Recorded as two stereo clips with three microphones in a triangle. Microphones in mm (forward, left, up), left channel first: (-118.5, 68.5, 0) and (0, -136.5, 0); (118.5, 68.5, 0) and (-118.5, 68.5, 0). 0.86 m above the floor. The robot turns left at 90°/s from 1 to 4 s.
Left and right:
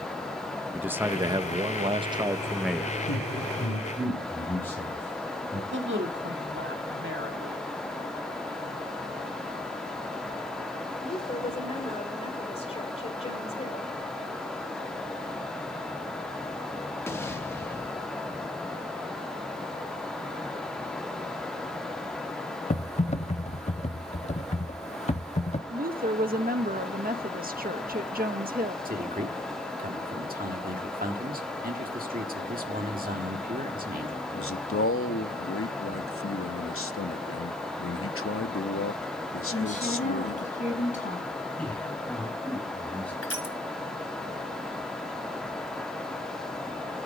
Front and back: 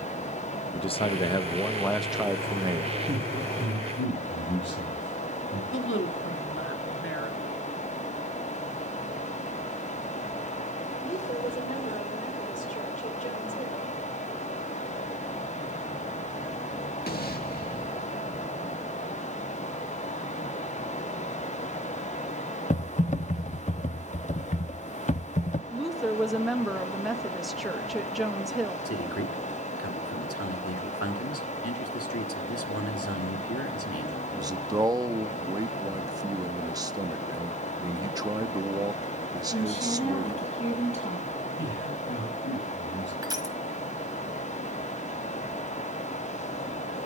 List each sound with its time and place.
0.7 s a man speaking: 5° left, 0.8 m; by 3.0 s 170° right, 0.8 m
3.1 s a man speaking: 120° left, 9 m; by 5.6 s 35° left, 9 m
5.7 s a woman speaking: 25° right, 1.8 m
11.0 s a woman speaking: 55° left, 3.5 m
17.1 s an explosion: 45° left, 1.5 m
22.7 s typing on a keyboard: 65° left, 0.5 m
25.7 s a woman speaking: 90° right, 1.1 m
28.9 s a man speaking: 10° right, 1.5 m
34.3 s a man speaking: 105° left, 0.9 m
39.5 s a woman speaking: 60° left, 8 m
41.6 s a man speaking: 35° left, 6.5 m
43.2 s crushing: 105° left, 2 m